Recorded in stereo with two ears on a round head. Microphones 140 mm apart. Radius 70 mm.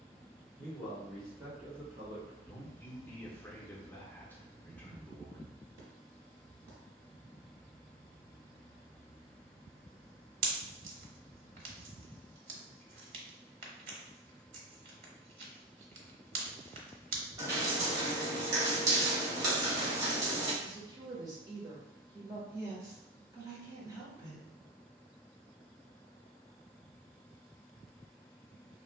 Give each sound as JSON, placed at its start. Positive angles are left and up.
{"t": 0.6, "sound": "a man speaking", "side_deg": 10, "distance_m": 1.3}
{"t": 2.5, "sound": "a man speaking", "side_deg": 10, "distance_m": 0.8}
{"t": 5.8, "sound": "an explosion", "side_deg": -90, "distance_m": 1.3}
{"t": 10.4, "sound": "a pop", "side_deg": -60, "distance_m": 1.0}
{"t": 17.4, "sound": "dripping", "side_deg": -20, "distance_m": 1.5}
{"t": 20.6, "sound": "a woman speaking", "side_deg": -25, "distance_m": 1.2}
{"t": 22.5, "sound": "a woman speaking", "side_deg": -20, "distance_m": 1.3}